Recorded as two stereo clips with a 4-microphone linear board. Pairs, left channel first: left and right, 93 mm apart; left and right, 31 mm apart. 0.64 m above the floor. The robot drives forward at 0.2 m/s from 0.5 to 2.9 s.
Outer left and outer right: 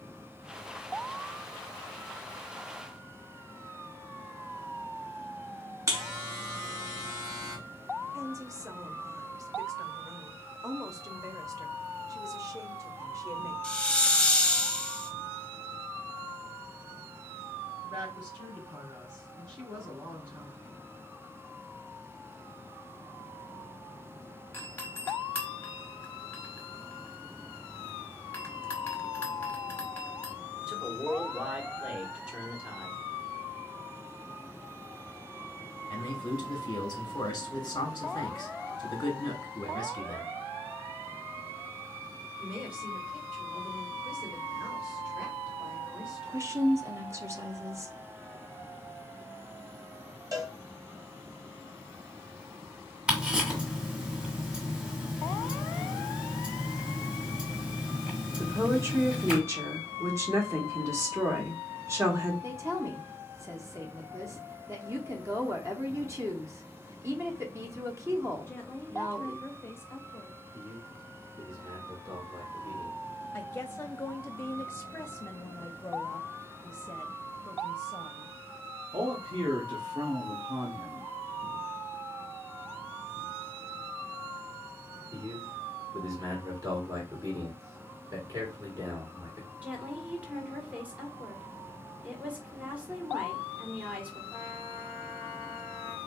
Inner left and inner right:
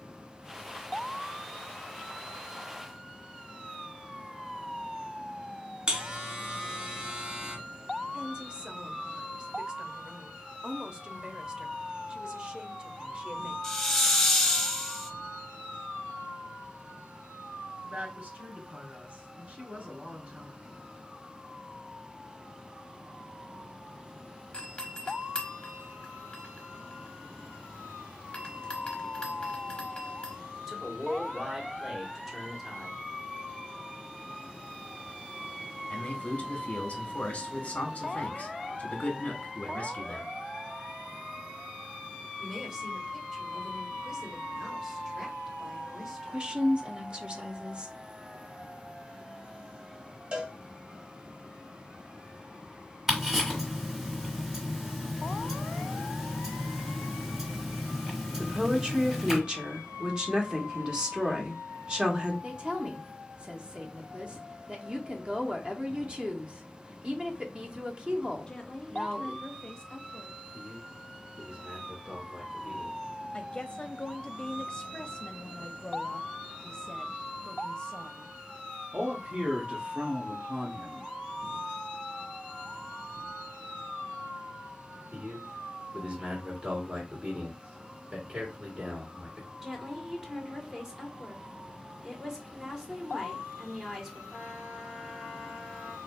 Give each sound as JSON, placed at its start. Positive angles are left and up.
{"t": 5.9, "sound": "a buzzer", "side_deg": -35, "distance_m": 1.2}
{"t": 8.1, "sound": "a woman speaking", "side_deg": -35, "distance_m": 0.7}
{"t": 13.6, "sound": "a hiss", "side_deg": 10, "distance_m": 0.7}
{"t": 17.8, "sound": "a woman speaking", "side_deg": -50, "distance_m": 2.5}
{"t": 24.5, "sound": "a doorbell", "side_deg": 25, "distance_m": 1.0}
{"t": 30.6, "sound": "a man speaking", "side_deg": -10, "distance_m": 1.4}
{"t": 35.9, "sound": "a man speaking", "side_deg": 40, "distance_m": 1.1}
{"t": 42.4, "sound": "a woman speaking", "side_deg": -20, "distance_m": 2.0}
{"t": 46.3, "sound": "a woman speaking", "side_deg": -30, "distance_m": 0.7}
{"t": 50.3, "sound": "a cowbell", "side_deg": -35, "distance_m": 1.0}
{"t": 53.1, "sound": "ticking", "side_deg": -10, "distance_m": 2.5}
{"t": 58.4, "sound": "a woman speaking", "side_deg": -30, "distance_m": 1.2}
{"t": 62.4, "sound": "a woman speaking", "side_deg": -30, "distance_m": 1.0}
{"t": 68.5, "sound": "a woman speaking", "side_deg": 25, "distance_m": 0.6}
{"t": 70.5, "sound": "a man speaking", "side_deg": -35, "distance_m": 1.8}
{"t": 73.3, "sound": "a woman speaking", "side_deg": 25, "distance_m": 0.5}
{"t": 78.9, "sound": "a man speaking", "side_deg": -50, "distance_m": 0.9}
{"t": 85.1, "sound": "a man speaking", "side_deg": -35, "distance_m": 1.8}
{"t": 89.6, "sound": "a woman speaking", "side_deg": -15, "distance_m": 1.6}
{"t": 94.3, "sound": "a trumpet", "side_deg": -45, "distance_m": 1.9}